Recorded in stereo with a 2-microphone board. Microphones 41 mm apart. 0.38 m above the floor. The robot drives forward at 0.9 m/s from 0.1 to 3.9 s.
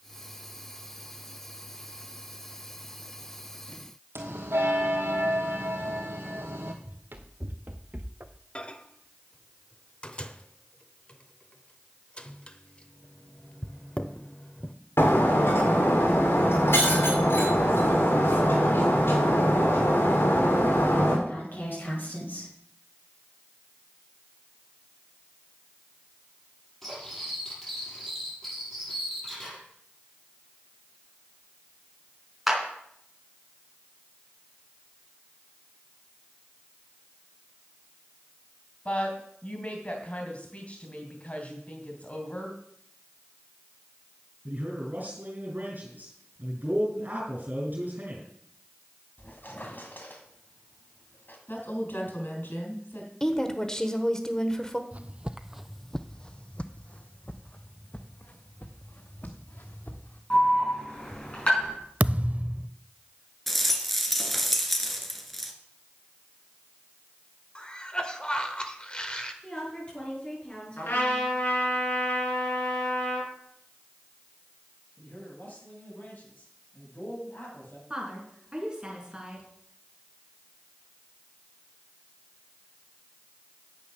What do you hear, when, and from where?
4.2 s a bell: 85° right, 2 m
6.8 s running footsteps: 60° right (ahead or behind), 2.5 m; by 8.4 s 45° right (ahead or behind), 0.8 m
8.6 s a microwave: 30° left (ahead or behind), 0.7 m
15.0 s breaking glass: 75° left (ahead or behind), 6 m
21.3 s a woman speaking: 55° left (ahead or behind), 8 m
26.8 s cutlery clinking: 10° left (ahead or behind), 6 m
32.5 s a clap: 5° right (ahead or behind), 3.5 m
38.9 s a woman speaking: 35° left (ahead or behind), 2.5 m
44.5 s a man speaking: 40° right (ahead or behind), 4 m
49.2 s a squeak: 55° left (ahead or behind), 2.0 m
51.5 s a woman speaking: 55° left (ahead or behind), 4 m
53.2 s a woman speaking: 15° left (ahead or behind), 1.3 m
54.9 s footsteps: 40° right (ahead or behind), 0.6 m; by 60.2 s 55° left (ahead or behind), 2.5 m
60.3 s an alarm: 30° left (ahead or behind), 5.5 m
62.0 s a thud: 35° right (ahead or behind), 0.5 m
63.5 s a rattle: 5° left (ahead or behind), 1.7 m
67.5 s a cough: 25° left (ahead or behind), 1.5 m
69.4 s a woman speaking: 25° left (ahead or behind), 6 m
70.8 s a trumpet: 65° left (ahead or behind), 4 m
75.0 s a man speaking: 55° left (ahead or behind), 9 m
77.9 s a woman speaking: 15° right (ahead or behind), 5 m